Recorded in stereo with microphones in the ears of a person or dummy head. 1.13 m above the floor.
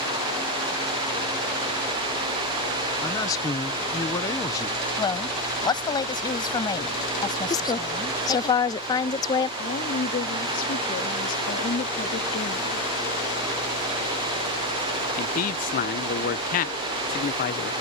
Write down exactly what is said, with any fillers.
I'm asking you what ails you. Well, what's the latest news from Raymond? This book, so far as it finds its way up. All legal rights reporters are in the public domain. In Thieves' slang, the word cat signifies a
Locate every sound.
3.0 s a man speaking: 20° left (ahead or behind)
5.0 s a woman speaking: 25° left (ahead or behind)
7.5 s a woman speaking: 20° left (ahead or behind)
9.6 s a woman speaking: 50° left (ahead or behind)
15.2 s a man speaking: 40° left (ahead or behind)